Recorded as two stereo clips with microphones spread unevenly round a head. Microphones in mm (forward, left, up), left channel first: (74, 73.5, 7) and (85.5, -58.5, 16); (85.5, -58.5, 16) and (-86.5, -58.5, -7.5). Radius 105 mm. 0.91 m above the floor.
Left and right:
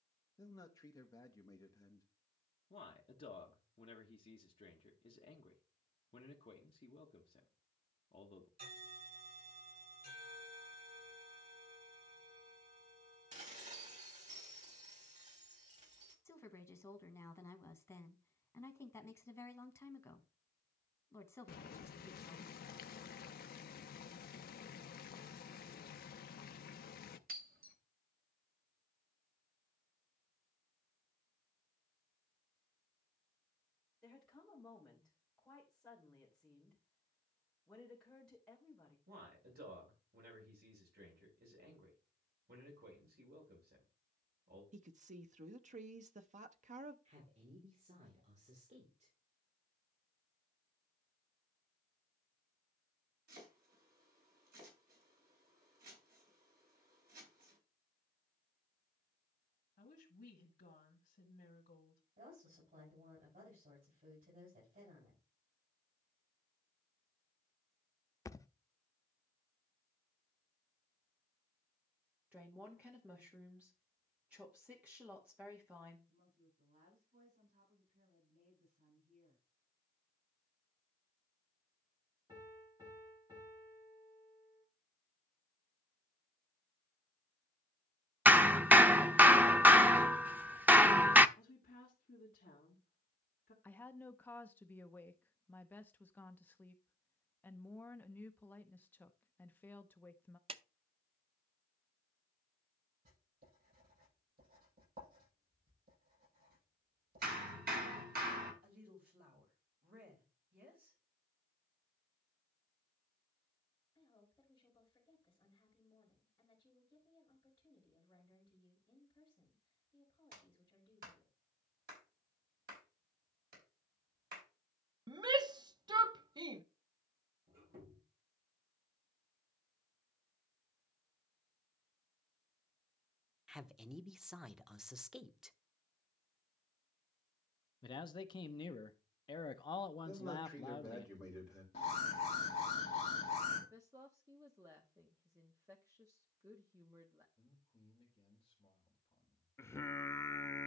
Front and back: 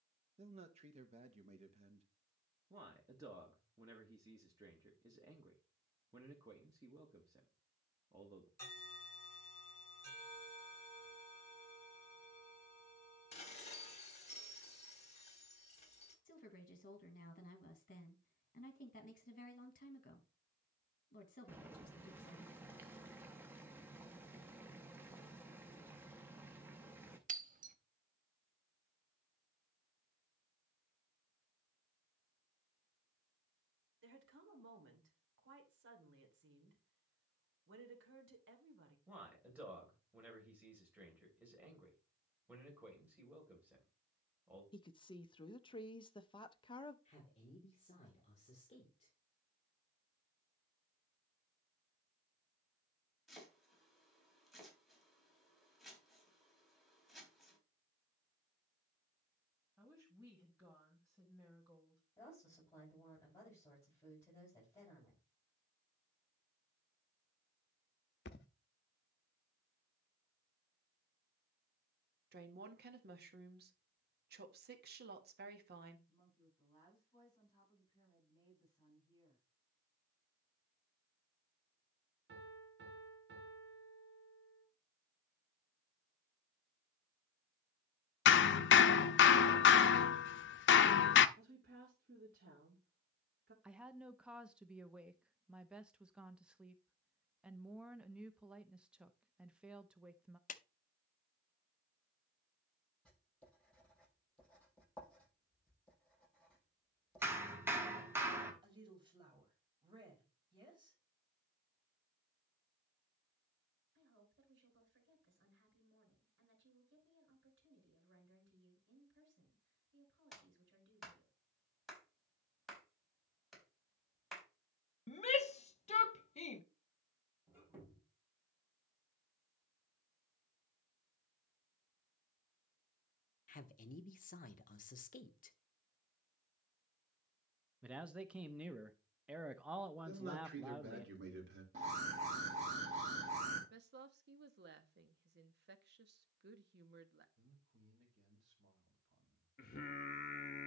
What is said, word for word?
They'll not treat her bad, you may depend. Why, a dog, whenever he sees a stranger, is angry. When an acquaintance, he welcomes him. Although Silverbridge is older now than I was then, and I think that makes it a very long time ago. Lord Silverbridge used to think so. There had come a moment, quite suddenly it seemed, when it occurred to everybody. Why, a dog, whenever he sees a stranger, is angry. When an acquaintance, he welcomes him. All He could see through the trees the fat caravan. Have any beside us escaped? I wish we had gone, said Marigold. It also supplied the want of other sorts of food to those that fed on it. Drain one can of mushrooms, chop six shallots very fine. The monkey with the loudest voice on top of the pyramid made the sun hear. As we passed through the town, I had no cause to be awake, my best was gone to sleep, and morn a new politeness took, and failed to wake them up. A little flower, red, yes? I hope that we shall both forget this unhappy morning, and that you will give me an opportunity of rendering to you, in person, the apologies which are due to you. Mister Payne! Have any beside us escaped? But as they came nearer, Eric all at once They'll laughed loudly. Bad, you may depend. Veslovsky was laughing, his infectious, good-humoured laugh. The Queen again smiled upon him.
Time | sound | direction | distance
0.4 | a man speaking | 150° left | 0.9 m
2.7 | a man speaking | 120° left | 1.1 m
8.6 | a bell | 75° right | 6.5 m
13.3 | dishes clattering | 55° right | 2.0 m
16.2 | a woman speaking | 35° left | 1.1 m
21.5 | boiling | 100° left | 0.5 m
27.3 | breaking glass | 135° right | 0.9 m
34.0 | a woman speaking | straight behind | 3 m
39.1 | a man speaking | 100° right | 3.5 m
44.7 | a woman speaking | 65° right | 0.7 m
47.0 | a man speaking | 55° right | 3 m
53.3 | chopping | 90° right | 3.5 m
59.8 | a woman speaking | 95° left | 2.0 m
62.2 | a woman speaking | 75° right | 6.5 m
68.2 | a thud | 25° left | 0.6 m
72.3 | a woman speaking | 170° right | 1.4 m
76.1 | a woman speaking | 70° right | 7 m
82.3 | a piano | 160° right | 3 m
88.2 | hammering | 5° right | 0.6 m
91.4 | a woman speaking | 140° left | 2 m
93.6 | a woman speaking | 130° left | 0.6 m
100.5 | a clap | 40° right | 0.7 m
103.0 | writing | 80° right | 7.5 m
107.2 | hammering | 105° right | 2.0 m
108.6 | a woman speaking | 115° right | 5 m
114.0 | a woman speaking | 170° left | 4.5 m
120.3 | a clap | 90° right | 5 m
125.1 | a shout | 40° right | 0.6 m
127.5 | a squeak | 100° right | 5 m
133.5 | a man speaking | 5° left | 0.7 m
137.8 | a man speaking | 110° left | 0.6 m
140.1 | a man speaking | 170° right | 3 m
141.7 | an alarm | 135° left | 2 m
143.7 | a woman speaking | 160° right | 1.1 m
147.4 | a man speaking | 160° left | 3.5 m
149.6 | singing | 25° left | 0.7 m